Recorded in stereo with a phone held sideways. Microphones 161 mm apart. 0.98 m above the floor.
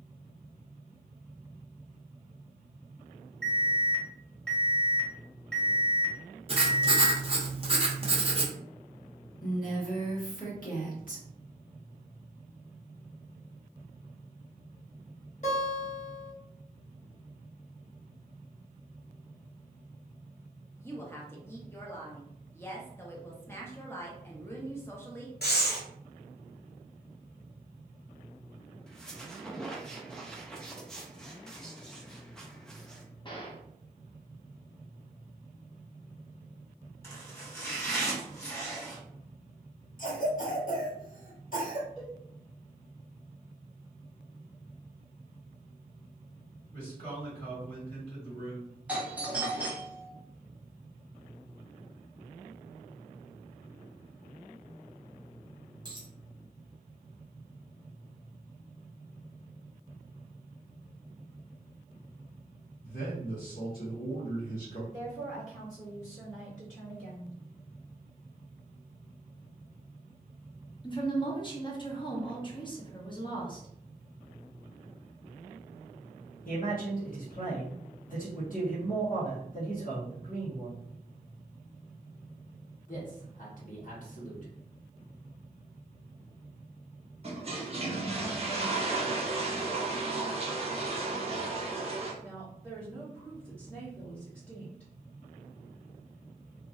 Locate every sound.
3.4 s an alarm: 5° left (ahead or behind), 1.4 m
6.5 s writing: 35° right (ahead or behind), 0.5 m
9.4 s a woman speaking: 60° left (ahead or behind), 1.7 m
15.4 s a guitar: 45° left (ahead or behind), 1.7 m
20.8 s a woman speaking: 15° left (ahead or behind), 0.7 m
25.4 s breathing: 80° left, 0.7 m
28.9 s a squeak: 5° left (ahead or behind), 0.5 m
33.2 s a gunshot: 30° left (ahead or behind), 0.7 m
37.0 s chopping: 20° left (ahead or behind), 1.6 m
40.0 s a cough: 55° left (ahead or behind), 1.3 m
42.0 s a cowbell: 30° left (ahead or behind), 1.8 m
46.7 s a man speaking: 40° left (ahead or behind), 2.0 m
48.9 s a doorbell: 10° right (ahead or behind), 0.6 m
55.9 s a dropped coin: 30° right (ahead or behind), 1.0 m
62.8 s a man speaking: 65° left (ahead or behind), 1.1 m
64.9 s a woman speaking: 50° left (ahead or behind), 1.8 m
70.8 s a woman speaking: 30° left (ahead or behind), 0.8 m
76.5 s a man speaking: 60° left (ahead or behind), 1.0 m
82.9 s a man speaking: 55° left (ahead or behind), 1.3 m
87.2 s a toilet flushing: 40° right (ahead or behind), 0.6 m
92.2 s a woman speaking: 10° left (ahead or behind), 0.9 m